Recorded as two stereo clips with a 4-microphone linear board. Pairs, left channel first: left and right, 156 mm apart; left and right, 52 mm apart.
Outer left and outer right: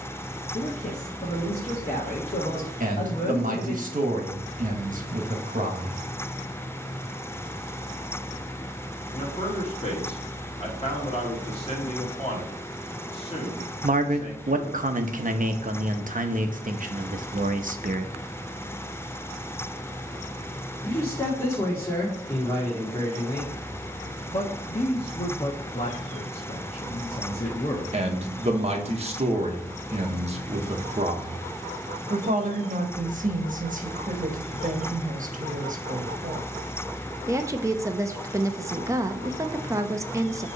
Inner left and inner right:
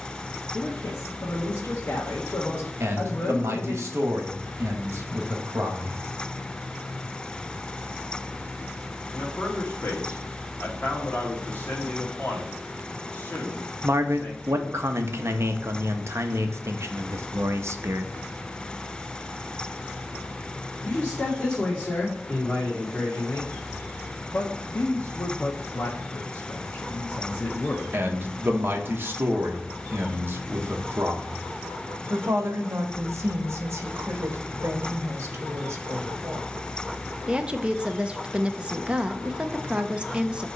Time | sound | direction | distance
0.3 | a man speaking | 50° left (ahead or behind) | 1.1 m
2.8 | a man speaking | 55° right (ahead or behind) | 1.3 m
9.1 | a man speaking | 40° left (ahead or behind) | 1.6 m
13.8 | a man speaking | 60° right (ahead or behind) | 0.7 m
20.8 | a man speaking | 20° left (ahead or behind) | 1.6 m
24.3 | a man speaking | 40° left (ahead or behind) | 0.9 m
27.9 | a man speaking | 45° right (ahead or behind) | 1.0 m
32.1 | a woman speaking | 60° right (ahead or behind) | 1.1 m
37.3 | a woman speaking | 20° right (ahead or behind) | 0.6 m